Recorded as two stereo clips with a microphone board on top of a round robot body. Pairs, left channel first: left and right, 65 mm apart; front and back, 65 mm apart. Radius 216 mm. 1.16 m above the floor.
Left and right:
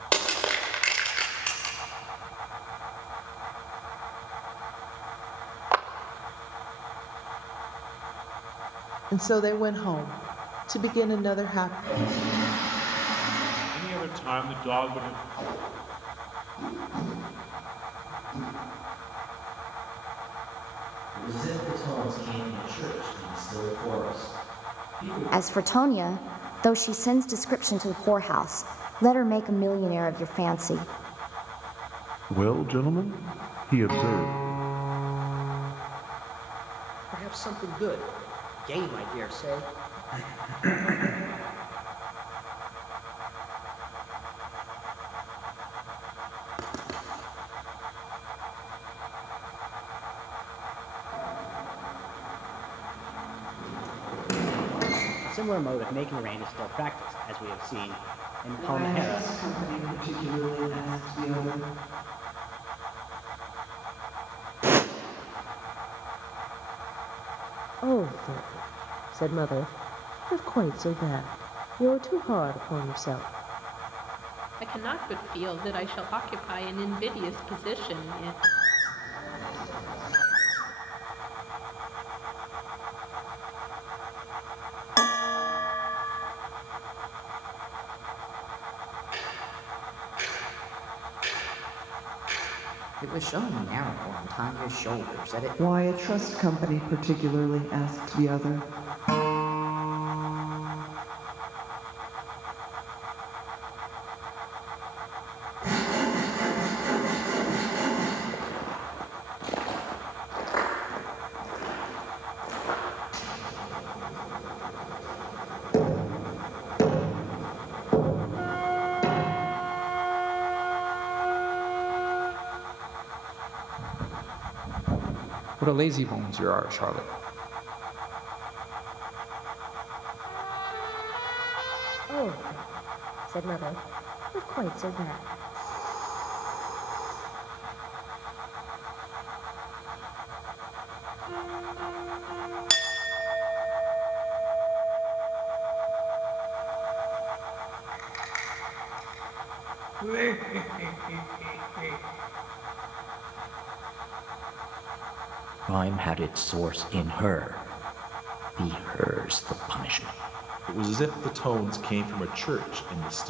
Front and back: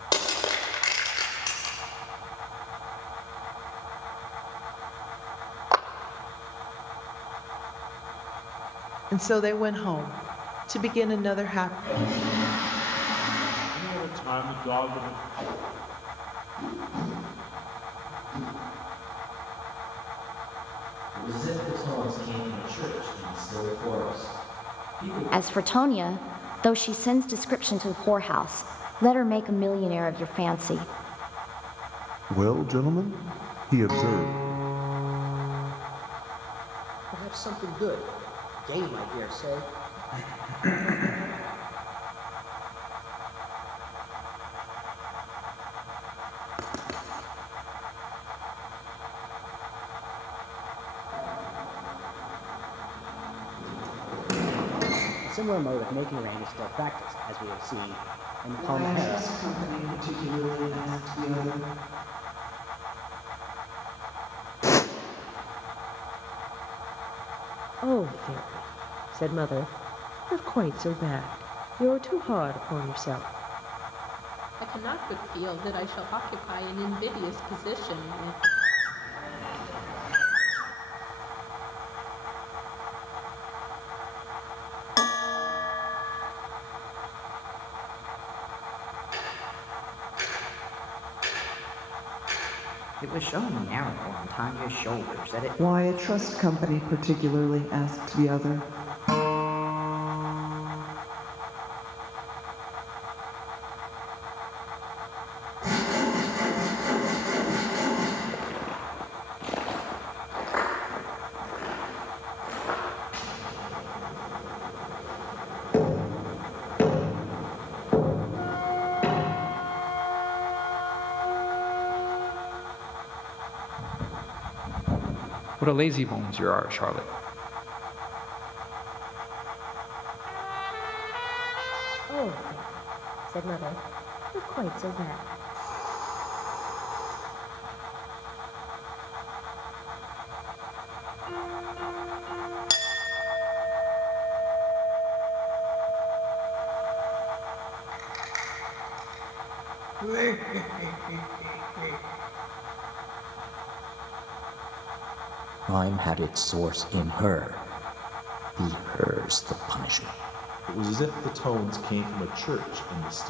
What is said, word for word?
And so they went home to begin another happy. Any other time the dog would have... It was as if the tones came from a church in the still forest. People... As for Tonya, though she sends description to the poorhouse, let her make a millionaire of your fancy. Well, gentlemen, he observed. Perhaps something good. Game, I dare say. A similar mode of making rain is still practiced, as we have seen in the poem Hera. Why trust company particularly, asked the other. Oh, Fairy, said Mother, not quite so bad. You're too hard upon yourself. I cannot but feel that I shall occupy an invidious position in... It was so narrow on Tanya's shoulders that it... Why a trust company particularly, asked the other. What a lazy bones you are, Charlotte. Oh, said Mother, not quite so bad. Crime had its source in her. Be hers the punishment. It was as if the tones came from a church in the still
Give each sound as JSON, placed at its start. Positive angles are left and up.
{"t": 0.1, "sound": "crushing", "azimuth_deg": 20, "distance_m": 3.0}
{"t": 5.7, "sound": "a clap", "azimuth_deg": -145, "distance_m": 0.7}
{"t": 9.1, "sound": "a woman speaking", "azimuth_deg": 90, "distance_m": 0.8}
{"t": 11.8, "sound": "a toilet flushing", "azimuth_deg": 50, "distance_m": 8.0}
{"t": 13.7, "sound": "a man speaking", "azimuth_deg": -5, "distance_m": 2.0}
{"t": 15.3, "sound": "tape being pulled", "azimuth_deg": 85, "distance_m": 8.0}
{"t": 21.1, "sound": "a man speaking", "azimuth_deg": -170, "distance_m": 9.0}
{"t": 25.3, "sound": "a woman speaking", "azimuth_deg": 65, "distance_m": 0.8}
{"t": 32.3, "sound": "a man speaking", "azimuth_deg": 150, "distance_m": 1.0}
{"t": 33.9, "sound": "a guitar", "azimuth_deg": 160, "distance_m": 3.0}
{"t": 37.1, "sound": "a man speaking", "azimuth_deg": 180, "distance_m": 1.7}
{"t": 40.1, "sound": "throat clearing", "azimuth_deg": 40, "distance_m": 3.0}
{"t": 46.6, "sound": "writing", "azimuth_deg": -135, "distance_m": 1.1}
{"t": 51.1, "sound": "a sliding door", "azimuth_deg": 135, "distance_m": 1.4}
{"t": 55.2, "sound": "a man speaking", "azimuth_deg": 170, "distance_m": 0.9}
{"t": 58.6, "sound": "a woman speaking", "azimuth_deg": 150, "distance_m": 4.0}
{"t": 64.6, "sound": "a whoosh", "azimuth_deg": -35, "distance_m": 1.0}
{"t": 67.8, "sound": "a woman speaking", "azimuth_deg": 80, "distance_m": 0.5}
{"t": 74.6, "sound": "a woman speaking", "azimuth_deg": 20, "distance_m": 1.7}
{"t": 78.4, "sound": "a bird", "azimuth_deg": 75, "distance_m": 0.5}
{"t": 85.0, "sound": "a bell", "azimuth_deg": 40, "distance_m": 0.5}
{"t": 89.1, "sound": "ticking", "azimuth_deg": -145, "distance_m": 10.0}
{"t": 93.0, "sound": "a man speaking", "azimuth_deg": -60, "distance_m": 1.8}
{"t": 95.6, "sound": "a woman speaking", "azimuth_deg": -135, "distance_m": 1.1}
{"t": 99.1, "sound": "a guitar", "azimuth_deg": 145, "distance_m": 3.0}
{"t": 105.6, "sound": "sawing", "azimuth_deg": -145, "distance_m": 6.0}
{"t": 108.3, "sound": "footsteps", "azimuth_deg": 95, "distance_m": 1.3}
{"t": 113.1, "sound": "tapping", "azimuth_deg": 70, "distance_m": 9.0}
{"t": 118.3, "sound": "a flute", "azimuth_deg": -10, "distance_m": 1.7}
{"t": 123.6, "sound": "breathing", "azimuth_deg": -80, "distance_m": 1.0}
{"t": 125.6, "sound": "a man speaking", "azimuth_deg": -70, "distance_m": 0.9}
{"t": 130.3, "sound": "a trumpet", "azimuth_deg": 90, "distance_m": 0.9}
{"t": 132.1, "sound": "a woman speaking", "azimuth_deg": 55, "distance_m": 1.0}
{"t": 135.4, "sound": "a hiss", "azimuth_deg": 95, "distance_m": 9.0}
{"t": 141.3, "sound": "a piano", "azimuth_deg": -65, "distance_m": 3.5}
{"t": 142.7, "sound": "a clink", "azimuth_deg": 10, "distance_m": 1.6}
{"t": 147.9, "sound": "a rattle", "azimuth_deg": 145, "distance_m": 2.5}
{"t": 150.0, "sound": "laughter", "azimuth_deg": -150, "distance_m": 1.6}
{"t": 155.7, "sound": "a man speaking", "azimuth_deg": -160, "distance_m": 0.7}
{"t": 160.7, "sound": "a man speaking", "azimuth_deg": 10, "distance_m": 0.9}